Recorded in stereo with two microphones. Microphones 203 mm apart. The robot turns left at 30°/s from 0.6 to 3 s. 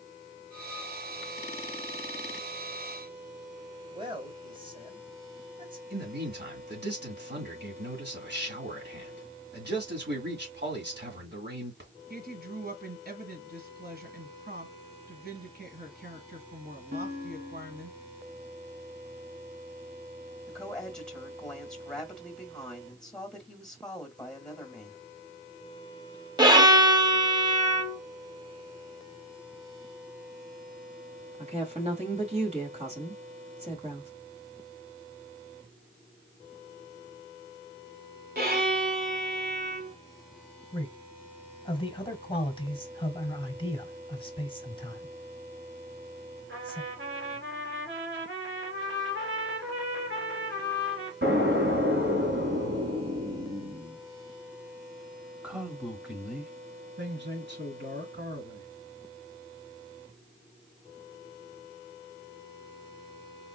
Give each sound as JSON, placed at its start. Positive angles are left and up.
{"t": 3.9, "sound": "a man speaking", "side_deg": -25, "distance_m": 1.8}
{"t": 5.9, "sound": "a man speaking", "side_deg": -55, "distance_m": 2.5}
{"t": 12.1, "sound": "a woman speaking", "side_deg": -50, "distance_m": 2.0}
{"t": 16.9, "sound": "a guitar", "side_deg": -55, "distance_m": 1.3}
{"t": 20.5, "sound": "a woman speaking", "side_deg": 5, "distance_m": 1.5}
{"t": 26.4, "sound": "a violin", "side_deg": -20, "distance_m": 0.8}
{"t": 31.4, "sound": "a woman speaking", "side_deg": -30, "distance_m": 1.7}
{"t": 38.4, "sound": "a violin", "side_deg": -50, "distance_m": 1.4}
{"t": 40.7, "sound": "a man speaking", "side_deg": 25, "distance_m": 1.2}
{"t": 46.5, "sound": "a trumpet", "side_deg": -75, "distance_m": 2.5}
{"t": 51.2, "sound": "an explosion", "side_deg": -65, "distance_m": 2.0}
{"t": 55.4, "sound": "a man speaking", "side_deg": -5, "distance_m": 1.1}
{"t": 57.0, "sound": "a man speaking", "side_deg": -65, "distance_m": 2.5}